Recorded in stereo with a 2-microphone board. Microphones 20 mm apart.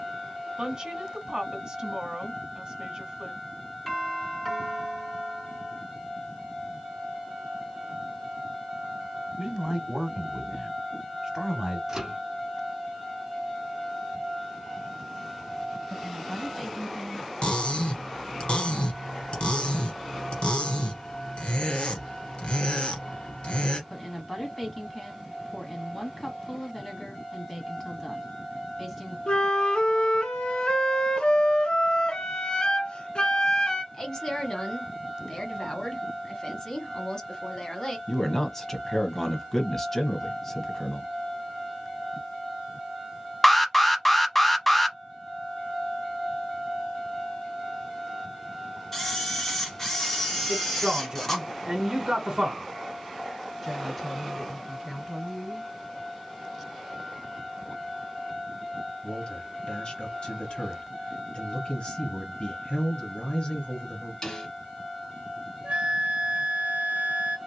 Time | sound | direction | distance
0.6 | a woman speaking | 40° right (ahead or behind) | 1.3 m
3.9 | a doorbell | 15° left (ahead or behind) | 2.5 m
9.4 | a man speaking | 20° right (ahead or behind) | 1.4 m
11.9 | a microwave | 20° right (ahead or behind) | 1.1 m
15.9 | a woman speaking | 20° right (ahead or behind) | 1.9 m
17.4 | cutlery clinking | 60° left (ahead or behind) | 1.4 m
23.9 | a woman speaking | 15° left (ahead or behind) | 1.7 m
29.3 | a flute | 50° left (ahead or behind) | 1.0 m
33.9 | a woman speaking | 35° left (ahead or behind) | 1.3 m
38.1 | a man speaking | 20° left (ahead or behind) | 1.1 m
43.4 | an alarm | 5° left (ahead or behind) | 0.7 m
48.9 | a camera shutter | 20° left (ahead or behind) | 1.6 m
50.5 | a man speaking | 30° right (ahead or behind) | 1.2 m
53.6 | a woman speaking | centre (ahead or behind) | 1.3 m
59.0 | a man speaking | 50° left (ahead or behind) | 1.8 m
64.2 | a snare drum | 35° left (ahead or behind) | 1.6 m
65.6 | a flute | 70° right (ahead or behind) | 0.6 m